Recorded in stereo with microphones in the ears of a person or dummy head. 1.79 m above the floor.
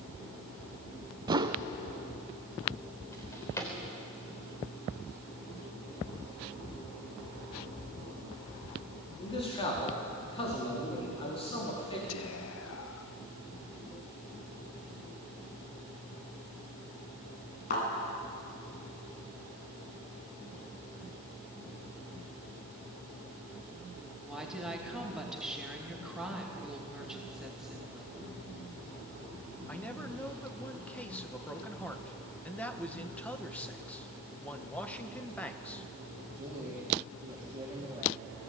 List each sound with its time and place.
1.3 s a whoosh: 25° right (ahead or behind), 1.1 m
3.1 s a drawer: 20° left (ahead or behind), 3.5 m
9.2 s a man speaking: 35° left (ahead or behind), 4 m
12.1 s whispering: 80° left, 0.8 m
17.7 s a thud: 45° left (ahead or behind), 9 m
24.2 s a woman speaking: 5° right (ahead or behind), 2.5 m
29.7 s a man speaking: 10° left (ahead or behind), 2.0 m
36.3 s a man speaking: 20° right (ahead or behind), 4.5 m